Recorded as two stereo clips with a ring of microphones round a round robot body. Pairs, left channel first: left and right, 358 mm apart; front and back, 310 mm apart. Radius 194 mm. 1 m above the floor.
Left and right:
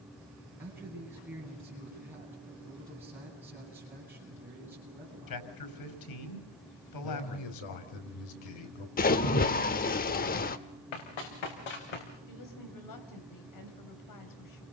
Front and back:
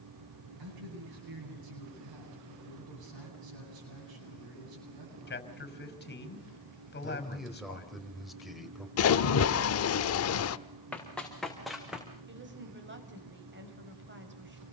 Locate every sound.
0.6 s a man speaking: 175° right, 9 m
5.3 s a man speaking: 60° left, 5.5 m
7.0 s a man speaking: 90° left, 4 m
9.0 s a splash: 30° left, 0.9 m
10.9 s running footsteps: 85° left, 6.5 m; by 12.1 s 95° left, 5.5 m
12.3 s a woman speaking: 125° left, 5 m